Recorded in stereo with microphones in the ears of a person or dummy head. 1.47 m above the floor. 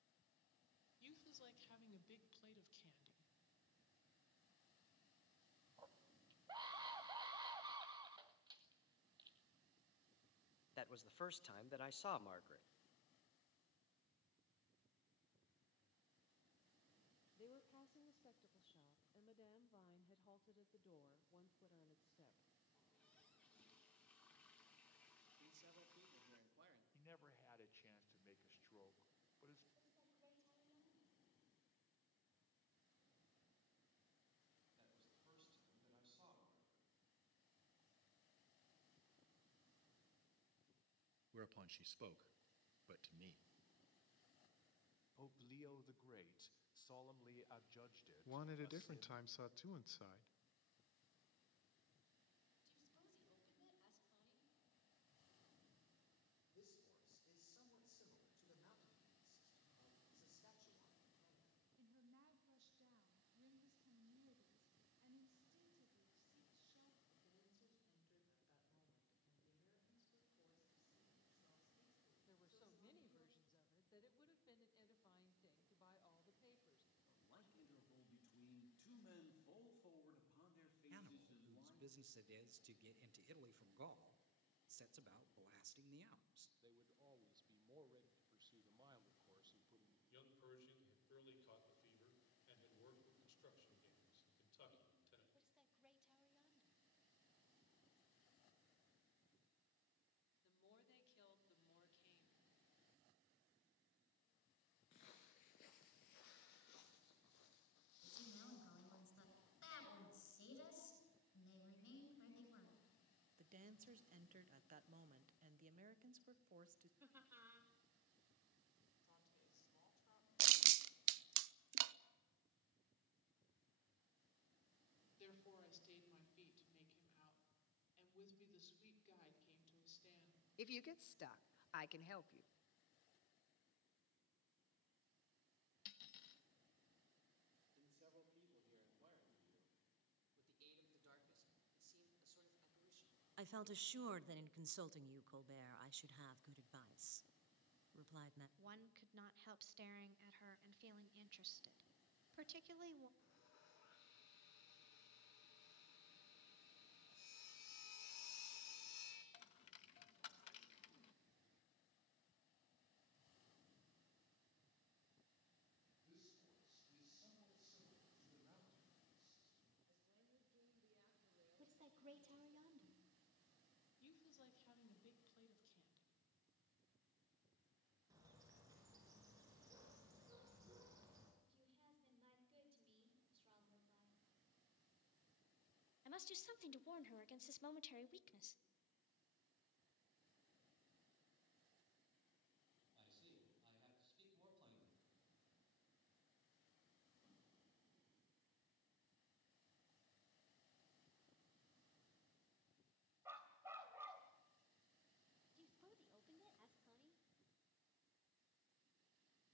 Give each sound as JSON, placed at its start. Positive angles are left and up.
{"t": 1.0, "sound": "a woman speaking", "side_deg": 65, "distance_m": 1.7}
{"t": 5.8, "sound": "a scream", "side_deg": -15, "distance_m": 0.6}
{"t": 10.8, "sound": "a man speaking", "side_deg": 30, "distance_m": 0.6}
{"t": 17.4, "sound": "a woman speaking", "side_deg": 30, "distance_m": 0.8}
{"t": 22.7, "sound": "a running tap", "side_deg": 10, "distance_m": 2.0}
{"t": 25.4, "sound": "a man speaking", "side_deg": -60, "distance_m": 2.5}
{"t": 26.9, "sound": "a man speaking", "side_deg": 15, "distance_m": 1.3}
{"t": 29.8, "sound": "a woman speaking", "side_deg": -15, "distance_m": 7.0}
{"t": 34.8, "sound": "a man speaking", "side_deg": -30, "distance_m": 9.5}
{"t": 41.3, "sound": "a man speaking", "side_deg": -45, "distance_m": 0.6}
{"t": 45.1, "sound": "a man speaking", "side_deg": 20, "distance_m": 1.3}
{"t": 48.2, "sound": "a man speaking", "side_deg": 55, "distance_m": 0.6}
{"t": 52.6, "sound": "a woman speaking", "side_deg": 75, "distance_m": 6.5}
{"t": 56.5, "sound": "a man speaking", "side_deg": 85, "distance_m": 5.5}
{"t": 61.8, "sound": "a woman speaking", "side_deg": -60, "distance_m": 1.7}
{"t": 67.1, "sound": "a woman speaking", "side_deg": 65, "distance_m": 5.0}
{"t": 72.3, "sound": "a woman speaking", "side_deg": 25, "distance_m": 1.8}
{"t": 77.0, "sound": "a man speaking", "side_deg": 55, "distance_m": 3.0}
{"t": 80.9, "sound": "a man speaking", "side_deg": -55, "distance_m": 1.2}
{"t": 86.6, "sound": "a man speaking", "side_deg": -20, "distance_m": 1.3}
{"t": 90.1, "sound": "a man speaking", "side_deg": 65, "distance_m": 6.5}
{"t": 95.3, "sound": "a woman speaking", "side_deg": -5, "distance_m": 2.0}
{"t": 100.4, "sound": "a woman speaking", "side_deg": 60, "distance_m": 3.5}
{"t": 104.9, "sound": "footsteps", "side_deg": 30, "distance_m": 1.6}
{"t": 108.0, "sound": "a woman speaking", "side_deg": 65, "distance_m": 9.5}
{"t": 113.4, "sound": "a woman speaking", "side_deg": -40, "distance_m": 0.8}
{"t": 117.0, "sound": "laughter", "side_deg": -15, "distance_m": 3.0}
{"t": 119.0, "sound": "a woman speaking", "side_deg": 85, "distance_m": 5.0}
{"t": 120.4, "sound": "crushing", "side_deg": -70, "distance_m": 0.6}
{"t": 125.2, "sound": "a woman speaking", "side_deg": 40, "distance_m": 5.5}
{"t": 130.6, "sound": "a woman speaking", "side_deg": 50, "distance_m": 0.6}
{"t": 135.8, "sound": "cutlery clinking", "side_deg": 50, "distance_m": 1.4}
{"t": 137.8, "sound": "a man speaking", "side_deg": -45, "distance_m": 3.5}
{"t": 140.4, "sound": "a man speaking", "side_deg": -85, "distance_m": 4.0}
{"t": 143.4, "sound": "a woman speaking", "side_deg": -60, "distance_m": 0.6}
{"t": 148.6, "sound": "a woman speaking", "side_deg": -50, "distance_m": 0.9}
{"t": 153.2, "sound": "sawing", "side_deg": 65, "distance_m": 3.5}
{"t": 159.3, "sound": "a dropped coin", "side_deg": 25, "distance_m": 0.8}
{"t": 166.0, "sound": "a man speaking", "side_deg": -20, "distance_m": 8.5}
{"t": 169.8, "sound": "a woman speaking", "side_deg": -65, "distance_m": 3.0}
{"t": 171.6, "sound": "a woman speaking", "side_deg": -35, "distance_m": 2.0}
{"t": 174.0, "sound": "a woman speaking", "side_deg": 85, "distance_m": 3.0}
{"t": 178.1, "sound": "a bird", "side_deg": -15, "distance_m": 5.5}
{"t": 181.4, "sound": "a woman speaking", "side_deg": -30, "distance_m": 6.5}
{"t": 186.1, "sound": "a woman speaking", "side_deg": 45, "distance_m": 1.0}
{"t": 192.9, "sound": "a man speaking", "side_deg": -25, "distance_m": 10.0}
{"t": 197.2, "sound": "a whoosh", "side_deg": 5, "distance_m": 8.0}
{"t": 203.2, "sound": "a dog barking", "side_deg": -15, "distance_m": 3.5}
{"t": 205.6, "sound": "a woman speaking", "side_deg": -5, "distance_m": 1.2}